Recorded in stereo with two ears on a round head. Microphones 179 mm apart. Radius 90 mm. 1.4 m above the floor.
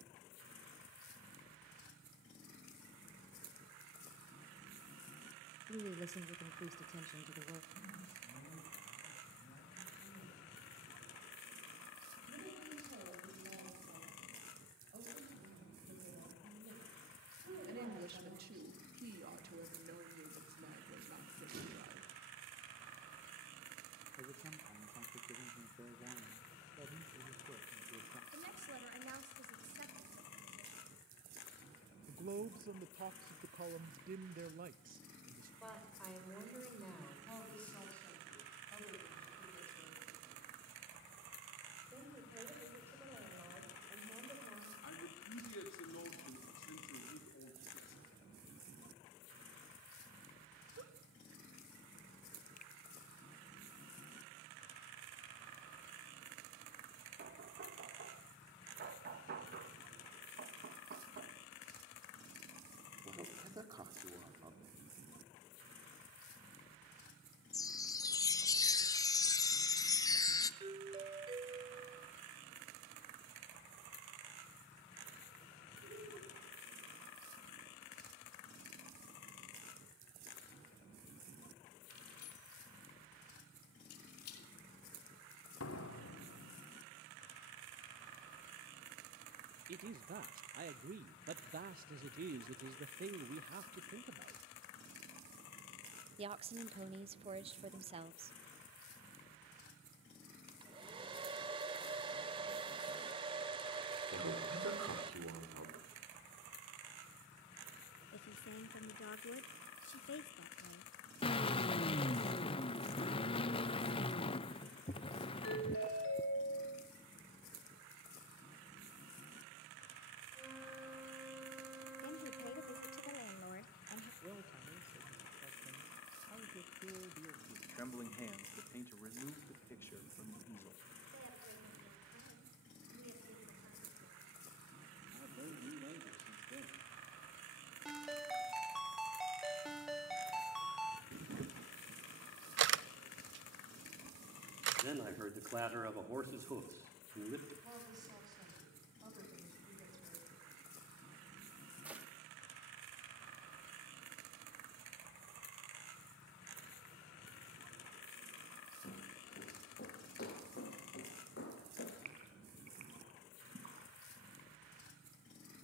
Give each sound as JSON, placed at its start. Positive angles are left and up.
{"t": 5.7, "sound": "a woman speaking", "side_deg": -15, "distance_m": 1.0}
{"t": 7.7, "sound": "a man speaking", "side_deg": 30, "distance_m": 9.5}
{"t": 12.2, "sound": "a woman speaking", "side_deg": -50, "distance_m": 9.0}
{"t": 17.6, "sound": "a woman speaking", "side_deg": -50, "distance_m": 2.5}
{"t": 21.5, "sound": "a camera shutter", "side_deg": -50, "distance_m": 5.0}
{"t": 24.2, "sound": "a man speaking", "side_deg": -15, "distance_m": 1.5}
{"t": 28.3, "sound": "a woman speaking", "side_deg": -60, "distance_m": 2.5}
{"t": 32.1, "sound": "a man speaking", "side_deg": -45, "distance_m": 0.5}
{"t": 35.6, "sound": "a woman speaking", "side_deg": 5, "distance_m": 6.0}
{"t": 37.2, "sound": "a woman speaking", "side_deg": 5, "distance_m": 9.0}
{"t": 41.9, "sound": "a woman speaking", "side_deg": -10, "distance_m": 6.5}
{"t": 44.8, "sound": "a man speaking", "side_deg": 65, "distance_m": 3.0}
{"t": 50.8, "sound": "a giggle", "side_deg": -70, "distance_m": 2.5}
{"t": 52.6, "sound": "a finger snap", "side_deg": 40, "distance_m": 1.1}
{"t": 57.2, "sound": "knocking", "side_deg": -50, "distance_m": 1.1}
{"t": 63.0, "sound": "a man speaking", "side_deg": -20, "distance_m": 3.0}
{"t": 67.5, "sound": "a chime", "side_deg": 15, "distance_m": 0.7}
{"t": 70.6, "sound": "a doorbell", "side_deg": -25, "distance_m": 0.7}
{"t": 75.8, "sound": "laughter", "side_deg": -50, "distance_m": 9.5}
{"t": 81.9, "sound": "keys jangling", "side_deg": 85, "distance_m": 3.0}
{"t": 85.6, "sound": "a door slam", "side_deg": 75, "distance_m": 2.5}
{"t": 89.7, "sound": "a man speaking", "side_deg": -45, "distance_m": 0.5}
{"t": 96.2, "sound": "a woman speaking", "side_deg": -30, "distance_m": 0.8}
{"t": 100.5, "sound": "a hair dryer", "side_deg": -25, "distance_m": 1.5}
{"t": 104.1, "sound": "a man speaking", "side_deg": -80, "distance_m": 4.5}
{"t": 108.1, "sound": "a woman speaking", "side_deg": 60, "distance_m": 0.6}
{"t": 111.2, "sound": "a drill", "side_deg": 25, "distance_m": 0.7}
{"t": 115.4, "sound": "a doorbell", "side_deg": 65, "distance_m": 8.0}
{"t": 120.3, "sound": "a flute", "side_deg": -5, "distance_m": 7.0}
{"t": 122.0, "sound": "a woman speaking", "side_deg": 45, "distance_m": 0.9}
{"t": 124.2, "sound": "a man speaking", "side_deg": -10, "distance_m": 1.3}
{"t": 127.5, "sound": "a man speaking", "side_deg": 10, "distance_m": 1.7}
{"t": 131.1, "sound": "a woman speaking", "side_deg": -75, "distance_m": 7.0}
{"t": 135.1, "sound": "a man speaking", "side_deg": -40, "distance_m": 2.5}
{"t": 137.8, "sound": "a ringtone", "side_deg": 0, "distance_m": 0.6}
{"t": 141.1, "sound": "a camera shutter", "side_deg": -60, "distance_m": 0.7}
{"t": 144.8, "sound": "a man speaking", "side_deg": -15, "distance_m": 3.0}
{"t": 147.6, "sound": "a woman speaking", "side_deg": -20, "distance_m": 9.0}
{"t": 151.8, "sound": "a gunshot", "side_deg": -5, "distance_m": 1.3}
{"t": 158.8, "sound": "footsteps", "side_deg": 40, "distance_m": 2.5}
{"t": 162.1, "sound": "a gasp", "side_deg": -40, "distance_m": 4.5}